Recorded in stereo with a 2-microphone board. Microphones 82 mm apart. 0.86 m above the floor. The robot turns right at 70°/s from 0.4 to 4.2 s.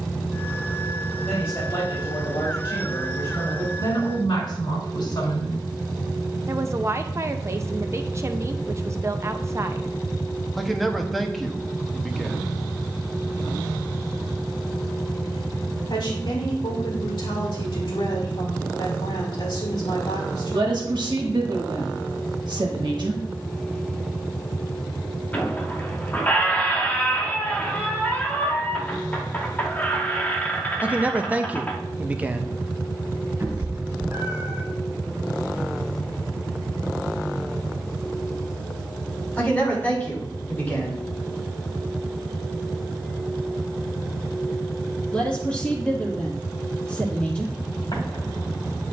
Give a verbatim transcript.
Then you step lightly toward the larger chamber and return with then old Maximoff was summoned. There was a wide fireplace in the big chimney, which was built outside. I can never thank you, he began. Had she any open brutality to dread from my friend as soon as my back was turned? Let us proceed thither then, said the Major. I can never thank you, he began. I can never thank you, he began. Let us proceed thither then, said the Major.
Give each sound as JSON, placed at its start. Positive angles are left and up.
{"t": 1.2, "sound": "a man speaking", "azimuth_deg": 5, "distance_m": 3.5}
{"t": 3.8, "sound": "a woman speaking", "side_deg": 40, "distance_m": 2.5}
{"t": 6.5, "sound": "a woman speaking", "side_deg": -35, "distance_m": 0.6}
{"t": 10.6, "sound": "a man speaking", "side_deg": 0, "distance_m": 0.8}
{"t": 15.9, "sound": "a woman speaking", "side_deg": 75, "distance_m": 2.0}
{"t": 20.5, "sound": "a woman speaking", "side_deg": -65, "distance_m": 1.6}
{"t": 25.3, "sound": "a squeak", "side_deg": 20, "distance_m": 0.9}
{"t": 30.8, "sound": "a man speaking", "side_deg": -20, "distance_m": 0.5}
{"t": 33.4, "sound": "a cat meowing", "side_deg": -30, "distance_m": 2.0}
{"t": 39.4, "sound": "a man speaking", "side_deg": 20, "distance_m": 2.5}
{"t": 45.1, "sound": "a woman speaking", "side_deg": 15, "distance_m": 1.4}
{"t": 47.9, "sound": "an explosion", "side_deg": 75, "distance_m": 2.5}